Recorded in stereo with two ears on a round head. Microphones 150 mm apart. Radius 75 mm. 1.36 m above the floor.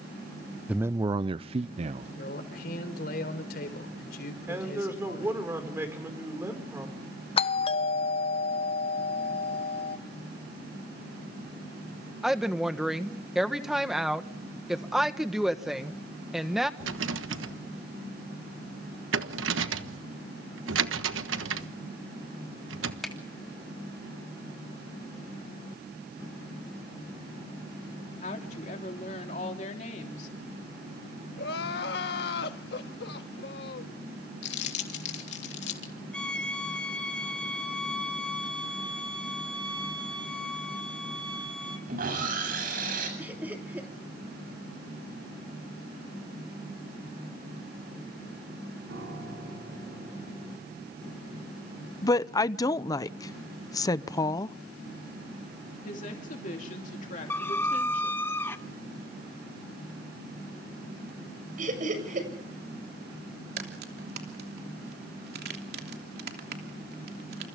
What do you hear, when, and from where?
0.7 s a man speaking: 10° right (ahead or behind), 0.5 m; by 2.1 s 40° right (ahead or behind), 0.7 m
2.2 s a man speaking: 55° left (ahead or behind), 4.5 m
4.5 s a man speaking: 15° right (ahead or behind), 5.5 m
7.4 s a doorbell: 35° left (ahead or behind), 0.8 m
12.2 s a woman speaking: centre (ahead or behind), 1.3 m
16.8 s a rattle: 85° right, 1.3 m
23.0 s a finger snap: centre (ahead or behind), 3 m
28.2 s a woman speaking: 45° left (ahead or behind), 3.5 m
31.4 s crying: 65° left (ahead or behind), 1.3 m
34.4 s crumpling: 75° left (ahead or behind), 3 m
36.1 s a violin: 5° left (ahead or behind), 3 m
41.9 s sawing: 55° right (ahead or behind), 8 m
43.2 s laughter: 10° right (ahead or behind), 3 m
48.9 s a piano: 75° right (ahead or behind), 9 m
52.0 s a woman speaking: 20° left (ahead or behind), 0.7 m
55.8 s a woman speaking: 50° left (ahead or behind), 2.5 m
57.3 s a squeak: 15° left (ahead or behind), 0.7 m
61.6 s laughter: 50° right (ahead or behind), 7 m
63.6 s a crack: 60° right (ahead or behind), 3 m